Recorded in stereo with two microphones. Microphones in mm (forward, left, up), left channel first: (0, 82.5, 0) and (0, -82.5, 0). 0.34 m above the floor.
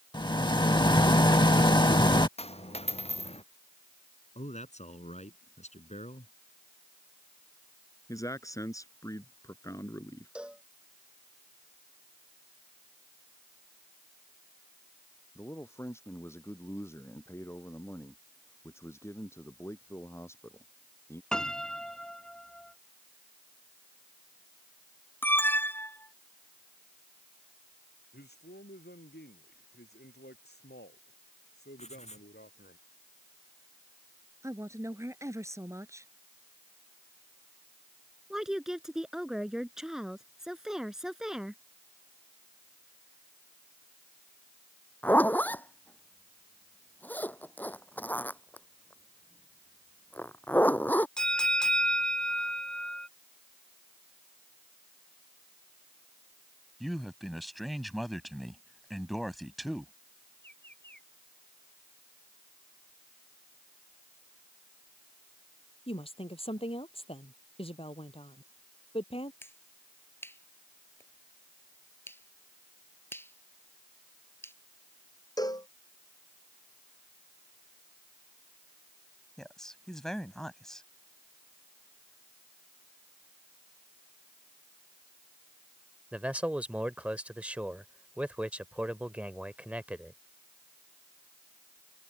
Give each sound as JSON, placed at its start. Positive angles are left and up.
{"t": 0.1, "sound": "a rattle", "side_deg": 30}
{"t": 2.4, "sound": "a dropped coin", "side_deg": 40}
{"t": 4.3, "sound": "a man speaking", "side_deg": 45}
{"t": 8.1, "sound": "a man speaking", "side_deg": 20}
{"t": 10.3, "sound": "a cowbell", "side_deg": -5}
{"t": 15.3, "sound": "a man speaking", "side_deg": 15}
{"t": 21.3, "sound": "a piano", "side_deg": 5}
{"t": 25.2, "sound": "an alarm", "side_deg": 10}
{"t": 28.1, "sound": "a man speaking", "side_deg": 90}
{"t": 31.8, "sound": "writing", "side_deg": 45}
{"t": 34.4, "sound": "a woman speaking", "side_deg": -15}
{"t": 38.3, "sound": "a woman speaking", "side_deg": -5}
{"t": 45.0, "sound": "a zipper", "side_deg": 10}
{"t": 51.2, "sound": "a bell", "side_deg": 5}
{"t": 56.8, "sound": "a man speaking", "side_deg": 0}
{"t": 60.4, "sound": "a bird", "side_deg": 85}
{"t": 65.9, "sound": "a woman speaking", "side_deg": 35}
{"t": 69.4, "sound": "a finger snap", "side_deg": 15}
{"t": 75.4, "sound": "a cowbell", "side_deg": 25}
{"t": 79.4, "sound": "a woman speaking", "side_deg": 5}
{"t": 86.1, "sound": "a man speaking", "side_deg": -10}